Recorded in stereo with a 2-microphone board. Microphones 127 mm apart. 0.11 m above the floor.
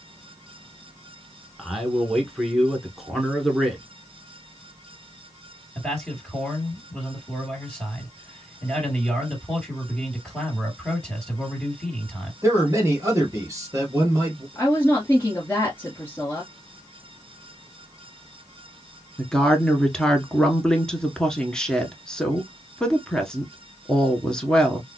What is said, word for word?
I will wait for you at the corner of the bridge. A basket of corn was on the floor by her side, and out in the yard the poultry were beginning to clamor a protest of overdue feeding time. There are many other beasts that one might... I was not thinking of that, said Priscilla. The gardener retired grumbling to the potting shed, so, for the present, all was well.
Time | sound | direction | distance
1.6 | a man speaking | centre (ahead or behind) | 1.3 m
5.8 | a man speaking | 5° left (ahead or behind) | 2.5 m
12.4 | a man speaking | 25° right (ahead or behind) | 1.8 m
14.6 | a woman speaking | 15° left (ahead or behind) | 1.5 m
19.2 | a woman speaking | 5° left (ahead or behind) | 1.1 m